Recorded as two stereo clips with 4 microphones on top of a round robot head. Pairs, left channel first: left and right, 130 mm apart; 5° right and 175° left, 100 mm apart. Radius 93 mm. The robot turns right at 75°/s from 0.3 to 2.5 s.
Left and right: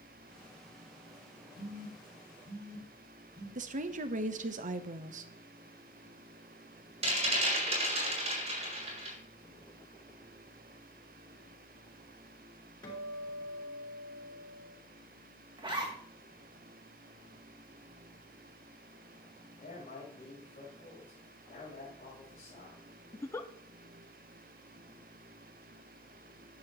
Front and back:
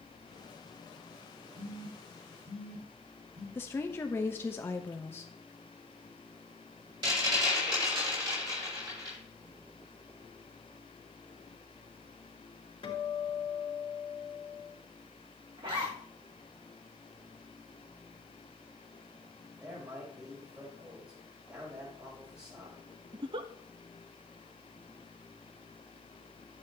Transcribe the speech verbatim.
The stranger raised his eyebrows. There might be footholds down that awful facade.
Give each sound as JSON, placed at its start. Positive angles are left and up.
{"t": 1.6, "sound": "a phone buzzing", "azimuth_deg": 100, "distance_m": 6.0}
{"t": 3.5, "sound": "a woman speaking", "azimuth_deg": -75, "distance_m": 0.8}
{"t": 7.0, "sound": "a rattle", "azimuth_deg": -130, "distance_m": 6.5}
{"t": 12.8, "sound": "a guitar", "azimuth_deg": 30, "distance_m": 3.5}
{"t": 15.6, "sound": "a zipper", "azimuth_deg": -140, "distance_m": 2.5}
{"t": 19.6, "sound": "a man speaking", "azimuth_deg": 110, "distance_m": 4.5}
{"t": 23.1, "sound": "a giggle", "azimuth_deg": 155, "distance_m": 0.5}